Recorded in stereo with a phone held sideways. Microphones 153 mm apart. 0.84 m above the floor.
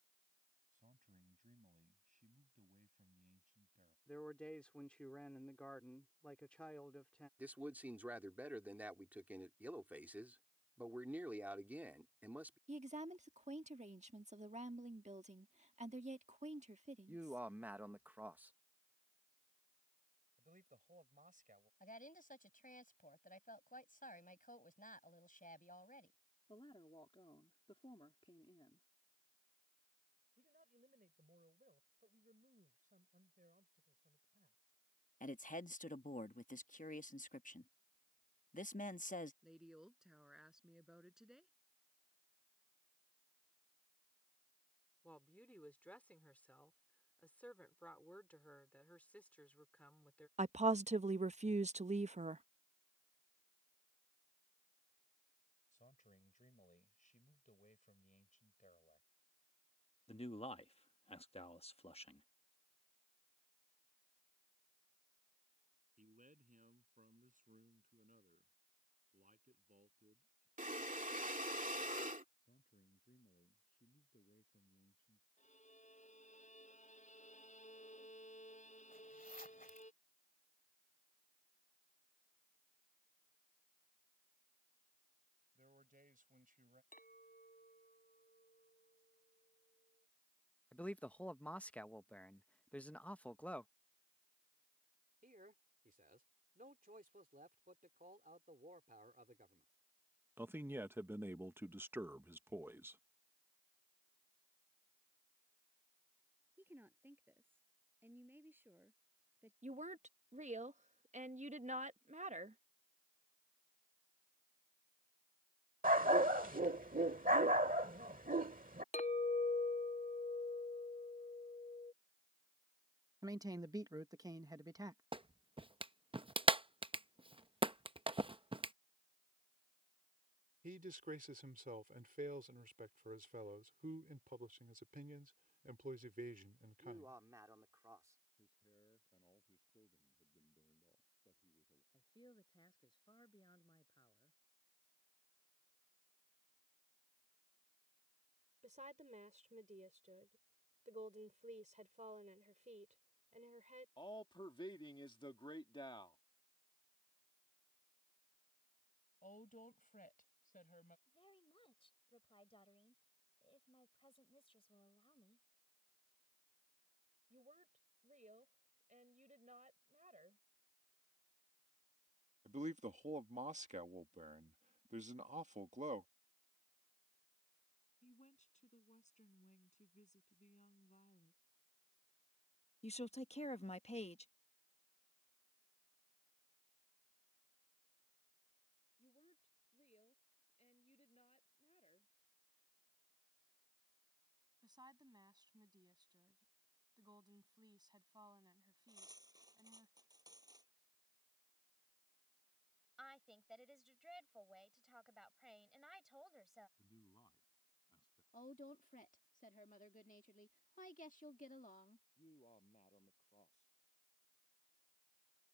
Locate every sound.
0.7 s a man speaking: 65° right (ahead or behind)
4.1 s a man speaking: 5° left (ahead or behind)
7.4 s a man speaking: 10° right (ahead or behind)
12.7 s a woman speaking: 55° right (ahead or behind)
17.1 s a man speaking: 10° right (ahead or behind)
20.4 s a man speaking: 70° right (ahead or behind)
21.8 s a woman speaking: 75° left (ahead or behind)
26.5 s a woman speaking: 40° left (ahead or behind)
30.4 s a man speaking: 80° right
35.2 s a man speaking: 65° left (ahead or behind)
39.4 s a woman speaking: 5° right (ahead or behind)
45.0 s a woman speaking: 10° left (ahead or behind)
50.4 s a woman speaking: 55° right (ahead or behind)
55.7 s a man speaking: 65° left (ahead or behind)
60.1 s a man speaking: 45° left (ahead or behind)
66.0 s a man speaking: 70° right (ahead or behind)
70.6 s breathing: 70° right (ahead or behind)
72.4 s a man speaking: 85° left
75.4 s a violin: 55° left (ahead or behind)
78.9 s a zipper: 80° left
85.5 s a man speaking: 75° right (ahead or behind)
86.9 s a clink: 85° left
90.7 s a man speaking: 10° left (ahead or behind)
95.2 s a man speaking: 75° right (ahead or behind)
100.4 s a man speaking: 15° right (ahead or behind)
106.6 s a woman speaking: 15° right (ahead or behind)
109.6 s a woman speaking: 55° right (ahead or behind)
115.8 s a dog barking: 80° right
118.9 s a clink: 50° left (ahead or behind)
123.2 s a man speaking: 25° right (ahead or behind)
125.1 s a clap: 40° right (ahead or behind)
130.6 s a man speaking: 70° right (ahead or behind)
136.8 s a man speaking: 25° right (ahead or behind)
138.4 s a man speaking: 30° left (ahead or behind)
141.9 s a man speaking: 30° left (ahead or behind)
148.6 s a woman speaking: 60° right (ahead or behind)
154.0 s a man speaking: 35° left (ahead or behind)
159.2 s a woman speaking: 70° left (ahead or behind)
161.1 s a woman speaking: 40° left (ahead or behind)
167.3 s a woman speaking: 60° right (ahead or behind)
172.4 s a man speaking: 55° right (ahead or behind)
178.0 s a woman speaking: 55° left (ahead or behind)
182.8 s a woman speaking: 50° left (ahead or behind)
189.0 s a woman speaking: 45° left (ahead or behind)
194.6 s a woman speaking: 30° right (ahead or behind)
198.9 s cutlery clinking: 25° right (ahead or behind)
203.0 s a woman speaking: 5° right (ahead or behind)
206.8 s a man speaking: 30° left (ahead or behind)
208.3 s a woman speaking: 65° left (ahead or behind)
212.2 s a man speaking: 50° left (ahead or behind)